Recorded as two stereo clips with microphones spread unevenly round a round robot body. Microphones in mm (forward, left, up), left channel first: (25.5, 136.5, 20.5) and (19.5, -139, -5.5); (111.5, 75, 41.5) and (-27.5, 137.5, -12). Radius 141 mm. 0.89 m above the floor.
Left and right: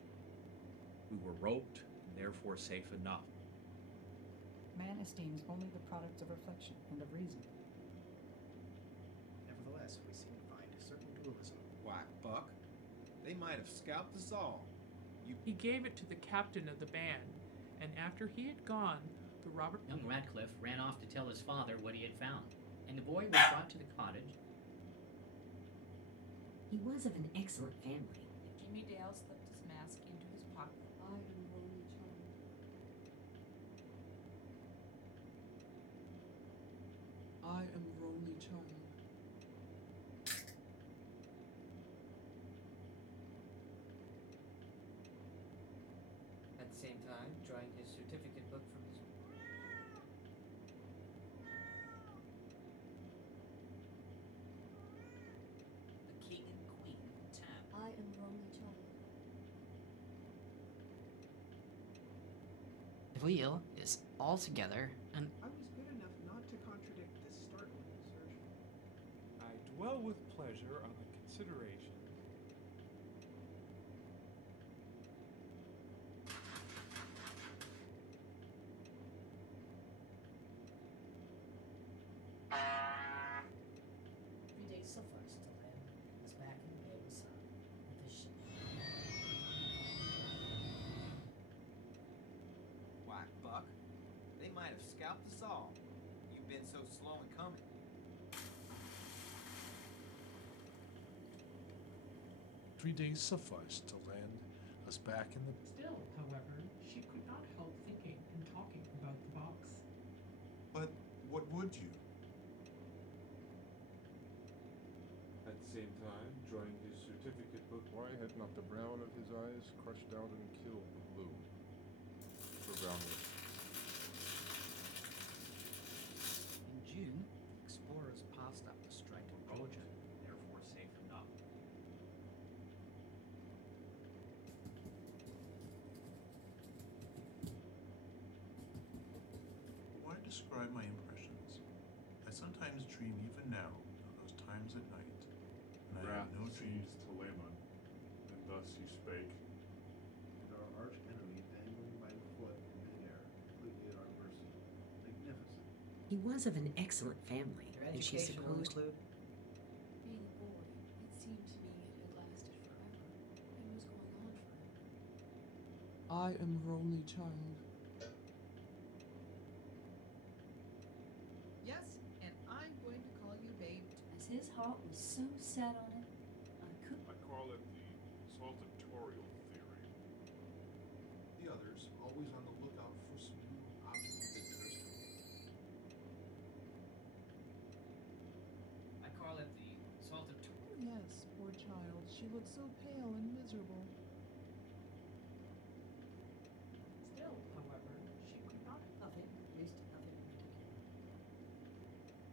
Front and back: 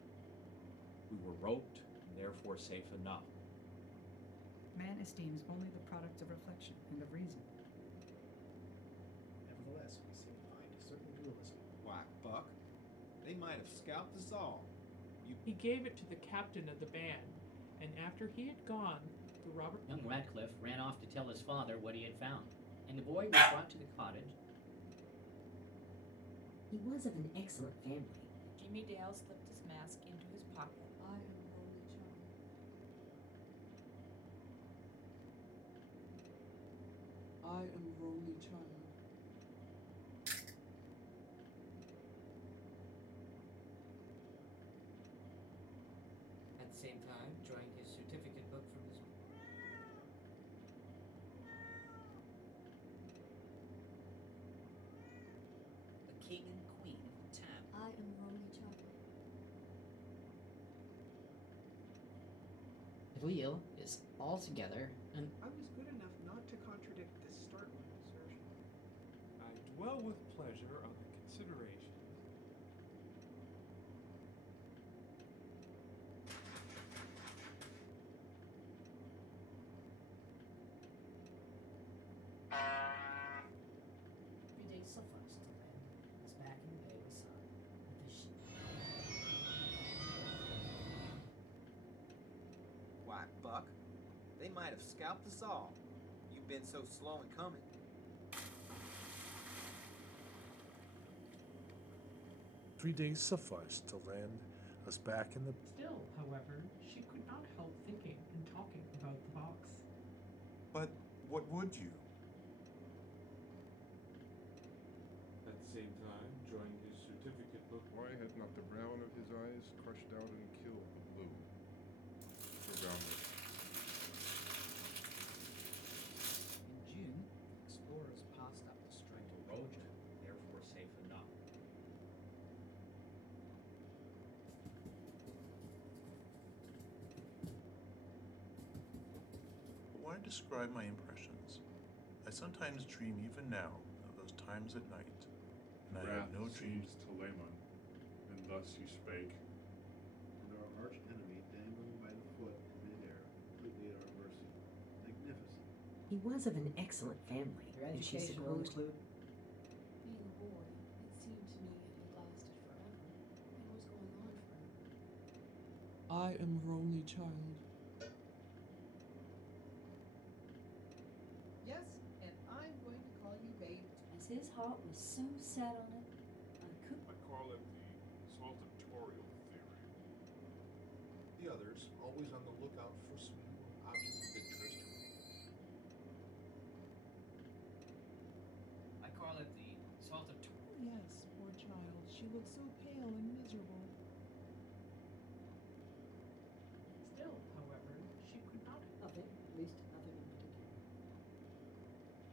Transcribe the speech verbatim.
We were roped, and therefore safe enough. Man esteems only the product of reflection and of reason. Nevertheless, we seem to find a certain dualism. Why, Buck, they might have scalped us all. You... He gave it to the captain of the band, and after he had gone, the Robert... Young Ratcliffe ran off to tell his father what he had found, and the boy was brought to the cottage. He was of an excellent family. Jimmy Dale slipped his mask into his pocket. I am an only child. I am your only child. At the same time, drawing his certificate book from his... The king and queen of the town. I am your only child. Wheel is all together, and I was good enough not to contradict this startling assertion. I dwell with pleasure on the consideration. Three days suffice till then. He's back in the bed with sun. With the ship. Why, Buck, they might have scalped us all. You've been so slow in coming. Three days sufficed to land us back in the... Still, however, she could not help thinking and talking about the box. But what would you? At the same time, drawing his certificate book... Why had not the brown of his eyes crushed out and killed the blue? In June, explorers passed up the Strait of Road, therefore safe enough. Why describe my impressions? I sometimes dream even now of those times at night, and I have no dreams to Layman, and thus he spake. And our arch enemy dangling by the foot in midair, completely at our mercy. Magnificent. He was of an excellent family, and she supposed... Being a boy, it seemed to me it had lasted forever, and was going on forever. I am her only child. Yes, and I'm going to call you babe. As his heart was so set on it, I couldn't... I call it the saltatorial theory. The others, always on the lookout for some new object of interest. I call it the saltatorial. Yes, poor child. She looked so pale and miserable. Still, however, she could not... Nothing, at least nothing in particular.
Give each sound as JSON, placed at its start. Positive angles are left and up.
{"t": 1.1, "sound": "a man speaking", "azimuth_deg": -90, "distance_m": 0.7}
{"t": 4.8, "sound": "a man speaking", "azimuth_deg": -20, "distance_m": 1.0}
{"t": 9.4, "sound": "a man speaking", "azimuth_deg": -85, "distance_m": 1.4}
{"t": 11.8, "sound": "a man speaking", "azimuth_deg": -65, "distance_m": 0.9}
{"t": 15.5, "sound": "a woman speaking", "azimuth_deg": -80, "distance_m": 0.7}
{"t": 19.9, "sound": "a man speaking", "azimuth_deg": -150, "distance_m": 1.2}
{"t": 23.3, "sound": "a dog barking", "azimuth_deg": 135, "distance_m": 3.0}
{"t": 26.7, "sound": "a woman speaking", "azimuth_deg": -110, "distance_m": 1.1}
{"t": 28.6, "sound": "a woman speaking", "azimuth_deg": 110, "distance_m": 2.0}
{"t": 31.0, "sound": "a woman speaking", "azimuth_deg": 160, "distance_m": 4.5}
{"t": 37.4, "sound": "a woman speaking", "azimuth_deg": -135, "distance_m": 1.4}
{"t": 40.3, "sound": "chewing", "azimuth_deg": 175, "distance_m": 4.5}
{"t": 46.6, "sound": "a man speaking", "azimuth_deg": 180, "distance_m": 4.0}
{"t": 49.2, "sound": "a cat meowing", "azimuth_deg": -70, "distance_m": 1.4}
{"t": 56.1, "sound": "a man speaking", "azimuth_deg": 135, "distance_m": 2.0}
{"t": 57.7, "sound": "a woman speaking", "azimuth_deg": -25, "distance_m": 1.3}
{"t": 63.1, "sound": "a man speaking", "azimuth_deg": -100, "distance_m": 0.5}
{"t": 65.4, "sound": "a woman speaking", "azimuth_deg": 160, "distance_m": 1.1}
{"t": 69.4, "sound": "a man speaking", "azimuth_deg": -65, "distance_m": 0.7}
{"t": 76.3, "sound": "a whoosh", "azimuth_deg": -135, "distance_m": 2.0}
{"t": 82.5, "sound": "a buzzer", "azimuth_deg": -60, "distance_m": 2.0}
{"t": 84.6, "sound": "a man speaking", "azimuth_deg": -150, "distance_m": 4.0}
{"t": 88.4, "sound": "a phone ringing", "azimuth_deg": 145, "distance_m": 2.5}
{"t": 93.0, "sound": "a man speaking", "azimuth_deg": 90, "distance_m": 1.3}
{"t": 98.3, "sound": "a splash", "azimuth_deg": 85, "distance_m": 1.7}
{"t": 102.8, "sound": "a man speaking", "azimuth_deg": 90, "distance_m": 0.6}
{"t": 105.7, "sound": "a woman speaking", "azimuth_deg": -150, "distance_m": 4.0}
{"t": 110.7, "sound": "a man speaking", "azimuth_deg": 60, "distance_m": 1.3}
{"t": 115.5, "sound": "a man speaking", "azimuth_deg": -175, "distance_m": 1.3}
{"t": 117.9, "sound": "a man speaking", "azimuth_deg": -30, "distance_m": 0.6}
{"t": 122.2, "sound": "crumpling", "azimuth_deg": 140, "distance_m": 4.0}
{"t": 126.7, "sound": "a man speaking", "azimuth_deg": -60, "distance_m": 0.5}
{"t": 129.1, "sound": "a man speaking", "azimuth_deg": -175, "distance_m": 6.0}
{"t": 134.5, "sound": "footsteps", "azimuth_deg": -155, "distance_m": 2.5}
{"t": 138.6, "sound": "footsteps", "azimuth_deg": 165, "distance_m": 3.0}
{"t": 139.9, "sound": "a man speaking", "azimuth_deg": 75, "distance_m": 1.3}
{"t": 145.9, "sound": "a man speaking", "azimuth_deg": 170, "distance_m": 2.5}
{"t": 150.4, "sound": "a man speaking", "azimuth_deg": 170, "distance_m": 5.5}
{"t": 156.1, "sound": "a woman speaking", "azimuth_deg": -135, "distance_m": 0.7}
{"t": 157.7, "sound": "a man speaking", "azimuth_deg": -110, "distance_m": 2.0}
{"t": 160.0, "sound": "a woman speaking", "azimuth_deg": -125, "distance_m": 2.5}
{"t": 166.1, "sound": "a woman speaking", "azimuth_deg": 165, "distance_m": 0.5}
{"t": 168.0, "sound": "a cowbell", "azimuth_deg": 180, "distance_m": 6.5}
{"t": 171.6, "sound": "a woman speaking", "azimuth_deg": -135, "distance_m": 1.2}
{"t": 174.1, "sound": "a woman speaking", "azimuth_deg": -150, "distance_m": 1.8}
{"t": 177.1, "sound": "a man speaking", "azimuth_deg": 180, "distance_m": 1.2}
{"t": 181.4, "sound": "a man speaking", "azimuth_deg": 145, "distance_m": 2.5}
{"t": 183.9, "sound": "a chime", "azimuth_deg": -120, "distance_m": 4.0}
{"t": 189.0, "sound": "a man speaking", "azimuth_deg": 140, "distance_m": 3.5}
{"t": 190.6, "sound": "a woman speaking", "azimuth_deg": -65, "distance_m": 0.6}
{"t": 197.0, "sound": "a woman speaking", "azimuth_deg": -170, "distance_m": 5.0}
{"t": 199.0, "sound": "a man speaking", "azimuth_deg": -120, "distance_m": 4.5}